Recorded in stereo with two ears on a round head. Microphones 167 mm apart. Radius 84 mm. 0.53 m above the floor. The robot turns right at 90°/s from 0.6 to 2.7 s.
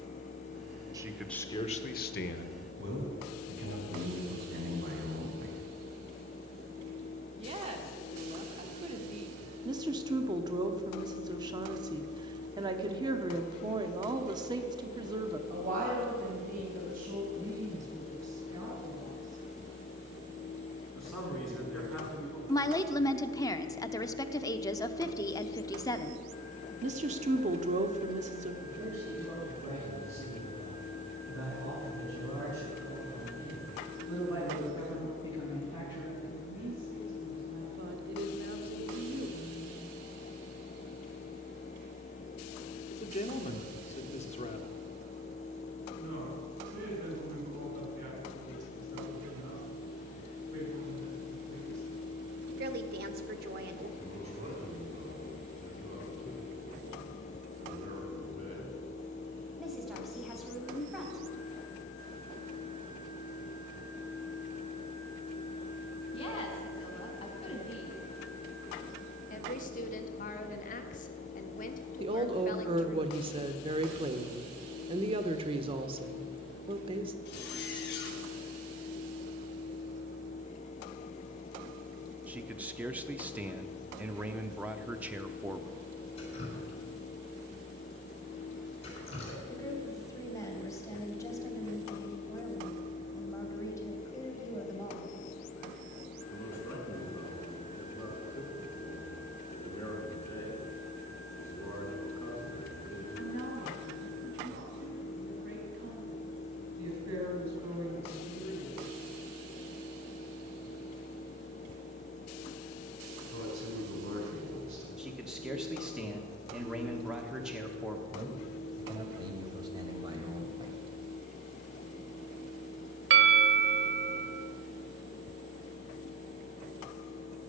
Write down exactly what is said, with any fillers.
She could scarcely stand. Well, you cannot blame me for standing by your own way. Yes, Priscilla, that's good indeed. Mister Struble drove for Missus O'Shaughnessy, and I could hear her imploring all the saints to preserve it. A wild indeed of short greetings with this scoundrel voice. For some reason, there happened to be... My late lamented parents, at the respective ages of fifty and fifty-seven. Mister Struble drove for Missus O'Shaughnessy. First, he thought it frightened to see her, and I offered that Gerard should call on me. Little by little, the government become manufacturer. These business, I thought, it is now safe for you. It's a gentleman, said Missus Rattle. No, it is we called up the applicants. That was good enough. Fairly dance for joy and Missus Darcy has her room in front. Yes, Priscilla, I could indeed. Every student borrowed an axe and went to The old oak heard tree. What he said very plainly, and the other trees also. What they said. She could scarcely stand, and Raymond brought her chair forward. Standing just underneath the room, and Marguerite had a clear view of them all. The most striking phenomenon is not typical of the American day. Gerard O'Connor. No, which was certainly a great compliment. The affair was growing serious. Oh, it was a large force. She could scarcely stand, and Raymond brought her chair forward. Well, you cannot blame me for standing by your own way.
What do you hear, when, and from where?
0.9 s a man speaking: 25° right, 1.1 m; by 2.6 s 125° left, 1.1 m
2.8 s a man speaking: 65° right (ahead or behind), 4 m
7.4 s a woman speaking: 30° right (ahead or behind), 1.4 m
9.7 s a woman speaking: 25° right (ahead or behind), 1.0 m
15.5 s a woman speaking: 45° right (ahead or behind), 3 m
17.3 s a woman speaking: 25° right (ahead or behind), 4 m
20.9 s a man speaking: centre (ahead or behind), 6 m
22.5 s a woman speaking: 20° left (ahead or behind), 0.8 m
26.8 s a woman speaking: 40° right (ahead or behind), 1.0 m
28.6 s a man speaking: 80° right, 7 m
34.1 s a man speaking: 20° left (ahead or behind), 5 m
36.4 s a woman speaking: 50° right (ahead or behind), 5 m
37.8 s a woman speaking: 55° right (ahead or behind), 1.5 m
42.9 s a man speaking: 35° left (ahead or behind), 1.2 m
46.0 s a woman speaking: 45° right (ahead or behind), 6.5 m
52.5 s a woman speaking: 55° right (ahead or behind), 1.4 m
54.0 s a man speaking: 35° right (ahead or behind), 5 m
59.6 s a woman speaking: centre (ahead or behind), 4 m
66.1 s a woman speaking: 30° left (ahead or behind), 4 m
69.3 s a woman speaking: 45° left (ahead or behind), 1.3 m
72.0 s a woman speaking: 30° right (ahead or behind), 1.1 m
77.2 s a zipper: 60° left (ahead or behind), 1.9 m
82.3 s a man speaking: 10° right (ahead or behind), 0.6 m
86.2 s dripping: 35° left (ahead or behind), 5 m
89.5 s a woman speaking: 15° left (ahead or behind), 2.5 m
96.3 s a man speaking: 15° left (ahead or behind), 5.5 m
103.2 s a woman speaking: 65° right (ahead or behind), 4 m
106.8 s a woman speaking: 30° right (ahead or behind), 4 m
113.3 s a man speaking: 80° right, 5 m
115.0 s a man speaking: 5° right (ahead or behind), 1.1 m
118.1 s a man speaking: 25° right (ahead or behind), 2.5 m
123.1 s a bell: 70° right (ahead or behind), 1.3 m